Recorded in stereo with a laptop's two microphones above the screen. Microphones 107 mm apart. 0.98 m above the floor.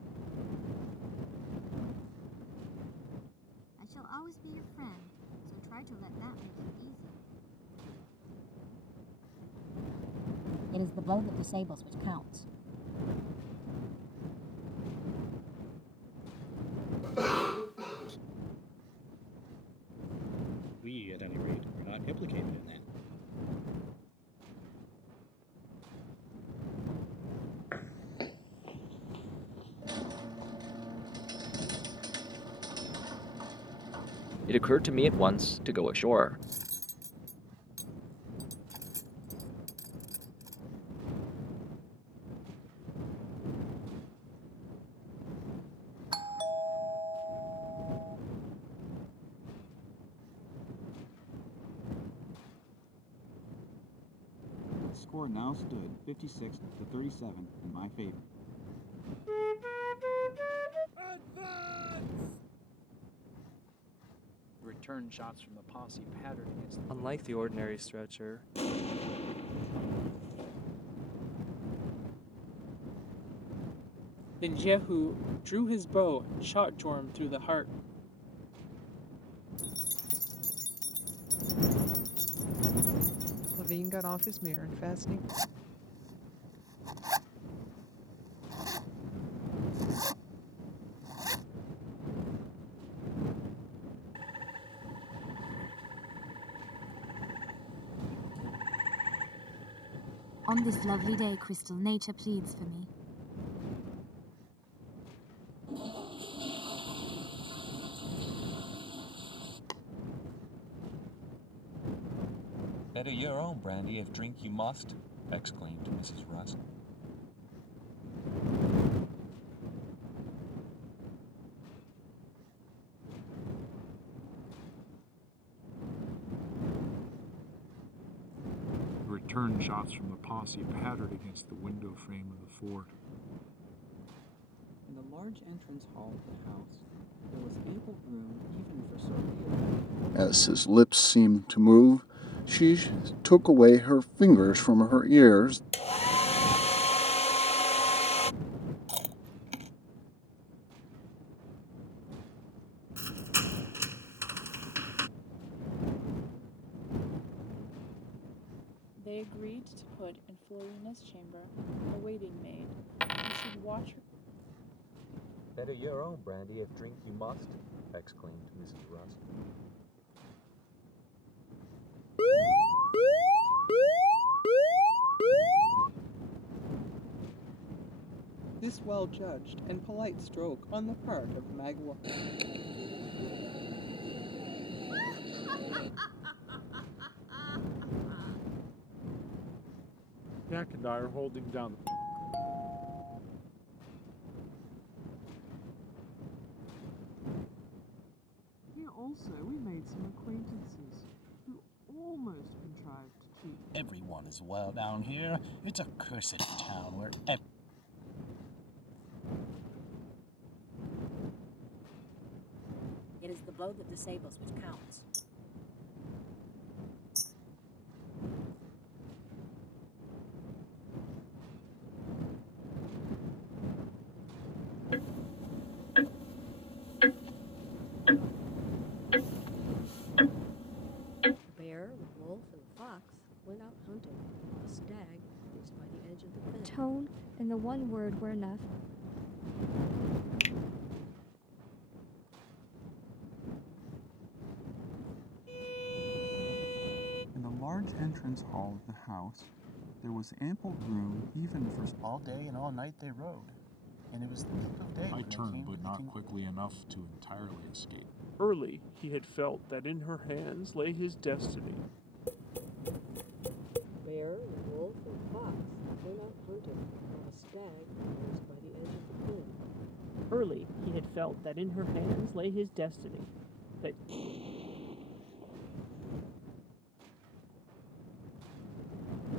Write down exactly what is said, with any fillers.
I shall always be your friend, so try to let that make it easy. It is the blow that disables which counts. We, at any rate, are not implicated in that. It occurred to me at once to go ashore. The score now stood fifty-six to thirty-seven in my favor. Return shots from the posse patterned against the Unlike the ordinary stretcher, then Jehu drew his bow and shot Joram through the heart. Levine got off his mirror and fastening. On this lovely day, Crystal, nature pleads for me. Better your own brandy if drink you must, exclaimed Missus Rusk. Return shots from the posse pattered against the window frame of the fort. In the large entrance hall of the house, there was ample room even for Sophia. As his lips seemed to move, she took away her fingers from her ears. They agreed to put in Florina's chamber a waiting maid who should watch her. Better your own brandy if drink you must, exclaimed Missus Rusk. This well-judged and polite stroke on the part of Magua. Jack and I are holding down the... Here also we made some acquaintances who almost contrived to... Everyone is well down here. It's a cursed town where... Ev It is the blow that disables which counts. The bear, the wolf, and the fox went out hunting. The stag was by the edge of the fence. Tone and the one word were enough. Entrance hall of the house, there was ample room even for... All day and all night they rode, and it was the middle of day. I turned, but not quickly enough to entirely escape. Early, he had felt that in her hands lay his destiny. Bear, and wolf, and fox went out hunting, while a stag was by the edge of the fen. Early, he had felt that in her hands lay his destiny. That...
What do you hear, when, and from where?
3.8 s a woman speaking: 30° left (ahead or behind)
10.7 s a woman speaking: 45° right (ahead or behind)
17.0 s a cough: centre (ahead or behind)
20.8 s a man speaking: 85° left
27.7 s footsteps: 15° left (ahead or behind); by 30.5 s 75° left (ahead or behind)
29.8 s a squeak: 40° right (ahead or behind)
34.5 s a man speaking: 10° left (ahead or behind)
36.4 s cutlery clinking: 30° right (ahead or behind)
46.1 s a doorbell: 45° right (ahead or behind)
54.9 s a man speaking: 70° left (ahead or behind)
59.3 s a flute: centre (ahead or behind)
61.0 s a shout: 50° right (ahead or behind)
64.6 s a man speaking: 10° left (ahead or behind)
66.9 s a man speaking: 5° left (ahead or behind)
68.5 s an explosion: 65° left (ahead or behind)
74.4 s a woman speaking: 70° left (ahead or behind)
79.6 s keys jangling: 35° left (ahead or behind)
83.6 s a woman speaking: 10° right (ahead or behind)
85.3 s a zipper: 35° right (ahead or behind)
94.2 s a bird: 55° right (ahead or behind)
100.5 s a woman speaking: 35° right (ahead or behind)
105.7 s a toilet flushing: 50° right (ahead or behind)
109.7 s tapping: 35° left (ahead or behind)
112.9 s a man speaking: 55° left (ahead or behind)
129.1 s a man speaking: 15° right (ahead or behind)
134.9 s a man speaking: 60° right (ahead or behind)
140.2 s a man speaking: 40° left (ahead or behind)
145.7 s a hair dryer: 65° left (ahead or behind)
148.9 s chewing: 80° right
153.0 s a squeak: 25° right (ahead or behind)
159.0 s a woman speaking: 75° left (ahead or behind)
163.0 s a dropped coin: 10° left (ahead or behind)
165.6 s a man speaking: 40° left (ahead or behind)
172.2 s an alarm: 55° left (ahead or behind)
178.6 s a woman speaking: 65° left (ahead or behind)
182.0 s an alarm: 50° right (ahead or behind)
184.9 s a giggle: 30° right (ahead or behind)
190.5 s a man speaking: 20° left (ahead or behind)
191.9 s a doorbell: 15° left (ahead or behind)
198.8 s a woman speaking: 30° left (ahead or behind)
203.7 s a man speaking: 55° left (ahead or behind)
206.4 s a gunshot: 55° left (ahead or behind)
213.2 s a woman speaking: 20° left (ahead or behind)
215.1 s hammering: 70° right (ahead or behind)
224.9 s ticking: 60° left (ahead or behind)
231.5 s a woman speaking: 5° right (ahead or behind)
236.6 s a woman speaking: 5° left (ahead or behind)
240.4 s a finger snap: 80° left
245.5 s a violin: 75° left (ahead or behind)
247.3 s a man speaking: 30° left (ahead or behind)
252.0 s a man speaking: 35° right (ahead or behind)
255.1 s a man speaking: 50° right (ahead or behind)
258.4 s a man speaking: 50° left (ahead or behind)
262.3 s tapping: 20° left (ahead or behind)
263.9 s a woman speaking: 70° right (ahead or behind)
270.3 s a man speaking: 50° right (ahead or behind)
274.1 s an explosion: 60° right (ahead or behind)